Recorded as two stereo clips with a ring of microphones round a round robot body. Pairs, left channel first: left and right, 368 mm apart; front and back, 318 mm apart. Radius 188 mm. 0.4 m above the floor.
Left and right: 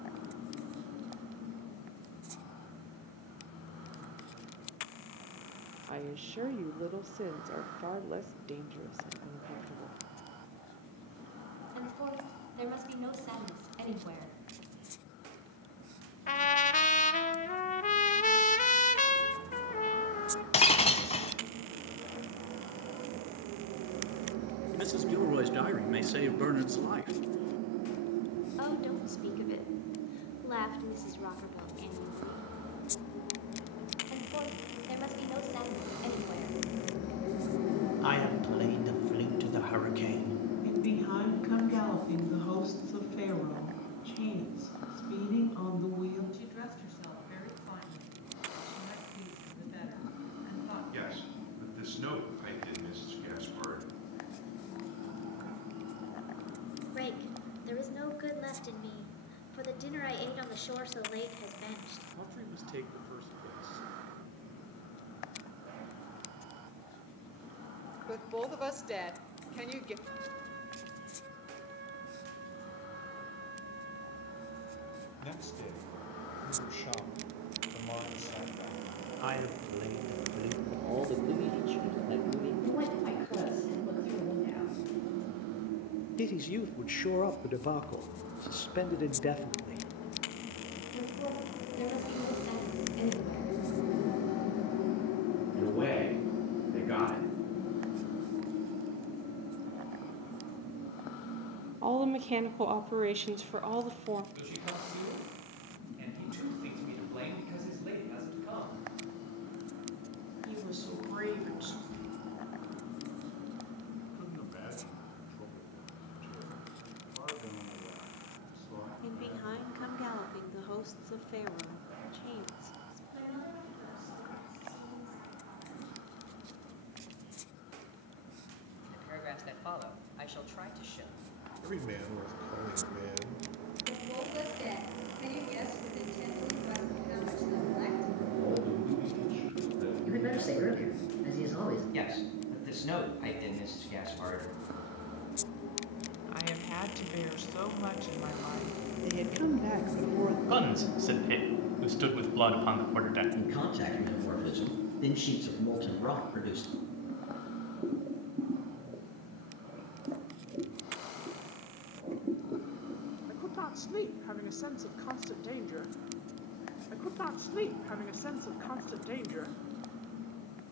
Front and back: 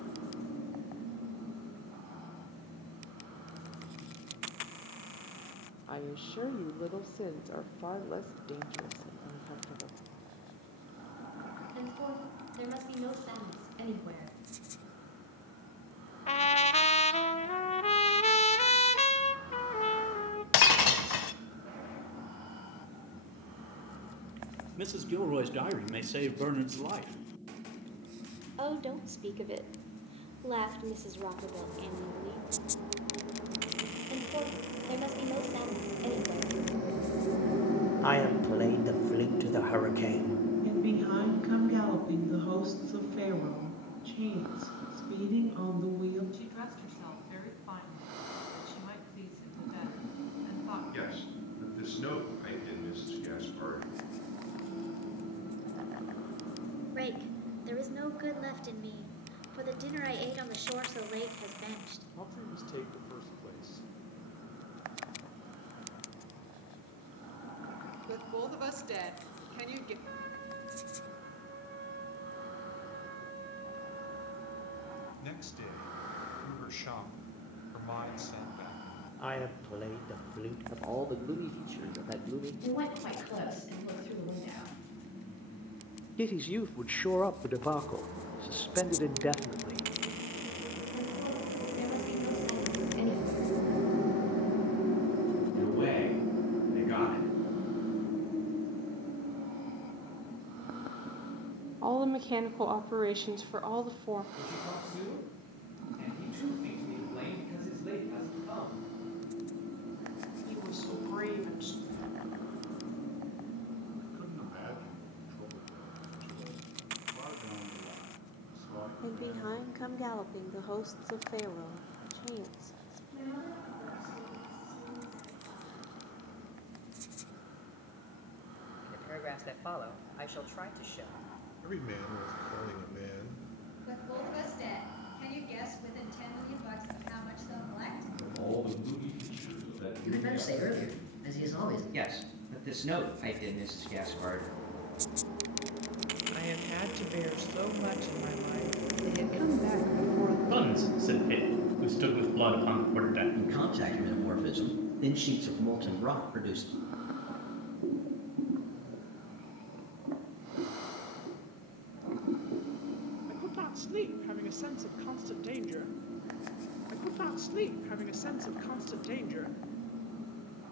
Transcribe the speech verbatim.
I assure you little sins are far less dangerous and uncomfortable. Henceforth, there must be no sadness anywhere. Missus Gilroy's diary may save Bernard's life. Oh, don't speak of it, laughed Missus Rockerbilt amiably. Henceforth, there must be no sadness anywhere. I have played the fleet to the hurricane. And behind come galloping the hosts of Pharaoh, Chance, speeding on the wheel. She dressed herself very finely, that she might please him the better, and thought... Yes, but this note, piped in Missus Gaspard. Rake, there is no good left in me, for the dinner I ate on the shore so late has vanished. Hawtrey must take the first place. With both of us dead, can you get... Next day, we were shocked. Bernard sat back. I have played the fleet of all the movies each year had moving. We went to my cliffs and looked through the window. Kitty's youth would shore up the debacle, suspended indefinitely. Henceforth, there must be no sadness anywhere. In a way, they got it. All the mechanical operations for all the form. Will she come soon? And he too thinks me to blame because his lady doesn't come. He was so brave and... I couldn't imagine what the trouble was till, far down the line, I saw Emmanuel. And behind come galloping the hosts of Pharaoh, Chance. My mother went first with her pristine sackcloth kerchief. In the paragraphs that follow, I shall try to show. Every man worth calling a man. With both of us dead, can you guess within ten million bucks how much they'll collect? Of all the movie features of that... You had better say earlier, as he is always... Yes, but this note, piped in Missus Gaspard. I have had to bear so much in my life. They had come back before... Guns, said Pitt, who stood with blood upon the quarterdeck. In contact metamorphism, thin sheets of molten rock produced... I could not sleep, having a sense of constant danger. I could not sleep, having a sense of constant danger.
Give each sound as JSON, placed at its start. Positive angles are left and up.
{"t": 5.9, "sound": "a woman speaking", "azimuth_deg": -50, "distance_m": 0.8}
{"t": 11.8, "sound": "a woman speaking", "azimuth_deg": -125, "distance_m": 2.5}
{"t": 16.3, "sound": "a trumpet", "azimuth_deg": 45, "distance_m": 0.9}
{"t": 20.5, "sound": "breaking glass", "azimuth_deg": 15, "distance_m": 0.8}
{"t": 24.8, "sound": "a man speaking", "azimuth_deg": -125, "distance_m": 1.2}
{"t": 28.6, "sound": "a woman speaking", "azimuth_deg": 115, "distance_m": 1.8}
{"t": 34.1, "sound": "a woman speaking", "azimuth_deg": 110, "distance_m": 2.5}
{"t": 38.0, "sound": "a man speaking", "azimuth_deg": 80, "distance_m": 2.0}
{"t": 40.6, "sound": "a woman speaking", "azimuth_deg": 130, "distance_m": 5.5}
{"t": 46.3, "sound": "a woman speaking", "azimuth_deg": 25, "distance_m": 4.0}
{"t": 50.9, "sound": "a man speaking", "azimuth_deg": -60, "distance_m": 5.5}
{"t": 57.0, "sound": "a woman speaking", "azimuth_deg": 140, "distance_m": 1.7}
{"t": 62.2, "sound": "a man speaking", "azimuth_deg": -65, "distance_m": 1.6}
{"t": 68.1, "sound": "a woman speaking", "azimuth_deg": 180, "distance_m": 1.3}
{"t": 70.0, "sound": "a trumpet", "azimuth_deg": -135, "distance_m": 1.3}
{"t": 75.2, "sound": "a man speaking", "azimuth_deg": 20, "distance_m": 1.8}
{"t": 79.2, "sound": "a man speaking", "azimuth_deg": -85, "distance_m": 1.1}
{"t": 80.7, "sound": "a man speaking", "azimuth_deg": -115, "distance_m": 1.3}
{"t": 82.6, "sound": "a woman speaking", "azimuth_deg": 5, "distance_m": 9.0}
{"t": 86.2, "sound": "a man speaking", "azimuth_deg": 80, "distance_m": 0.8}
{"t": 90.9, "sound": "a woman speaking", "azimuth_deg": 35, "distance_m": 8.5}
{"t": 95.5, "sound": "a man speaking", "azimuth_deg": 5, "distance_m": 6.0}
{"t": 101.8, "sound": "a woman speaking", "azimuth_deg": -125, "distance_m": 0.8}
{"t": 104.3, "sound": "a man speaking", "azimuth_deg": -95, "distance_m": 8.5}
{"t": 110.5, "sound": "a woman speaking", "azimuth_deg": -35, "distance_m": 4.0}
{"t": 111.8, "sound": "tearing paper", "azimuth_deg": -95, "distance_m": 10.0}
{"t": 114.0, "sound": "a man speaking", "azimuth_deg": 140, "distance_m": 4.0}
{"t": 119.0, "sound": "a woman speaking", "azimuth_deg": 75, "distance_m": 1.2}
{"t": 123.1, "sound": "a woman speaking", "azimuth_deg": -95, "distance_m": 6.0}
{"t": 128.8, "sound": "a man speaking", "azimuth_deg": 80, "distance_m": 2.5}
{"t": 131.6, "sound": "a man speaking", "azimuth_deg": -40, "distance_m": 1.0}
{"t": 133.9, "sound": "a woman speaking", "azimuth_deg": -20, "distance_m": 6.0}
{"t": 138.2, "sound": "a man speaking", "azimuth_deg": -45, "distance_m": 5.0}
{"t": 140.0, "sound": "a man speaking", "azimuth_deg": 5, "distance_m": 5.5}
{"t": 141.9, "sound": "a man speaking", "azimuth_deg": 120, "distance_m": 3.0}
{"t": 146.3, "sound": "a woman speaking", "azimuth_deg": 125, "distance_m": 1.7}
{"t": 149.1, "sound": "a woman speaking", "azimuth_deg": -140, "distance_m": 1.1}
{"t": 150.5, "sound": "a man speaking", "azimuth_deg": -115, "distance_m": 2.5}
{"t": 153.3, "sound": "a man speaking", "azimuth_deg": 140, "distance_m": 5.0}
{"t": 156.7, "sound": "boiling", "azimuth_deg": -160, "distance_m": 1.7}
{"t": 163.3, "sound": "a woman speaking", "azimuth_deg": 155, "distance_m": 1.0}
{"t": 166.9, "sound": "a woman speaking", "azimuth_deg": 10, "distance_m": 1.0}